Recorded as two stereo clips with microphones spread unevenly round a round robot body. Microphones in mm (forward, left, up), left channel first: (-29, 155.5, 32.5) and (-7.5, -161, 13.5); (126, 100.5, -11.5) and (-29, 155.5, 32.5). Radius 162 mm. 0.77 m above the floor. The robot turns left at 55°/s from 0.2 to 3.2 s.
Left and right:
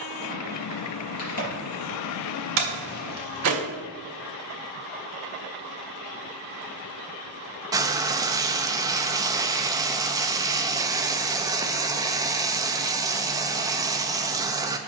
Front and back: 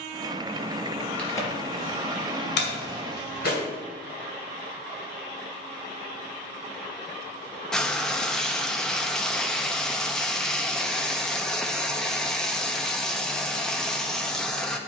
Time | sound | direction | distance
1.2 | a crack | 65° left | 4 m
2.6 | a door slam | 35° right | 2 m
7.7 | frying | 40° right | 0.5 m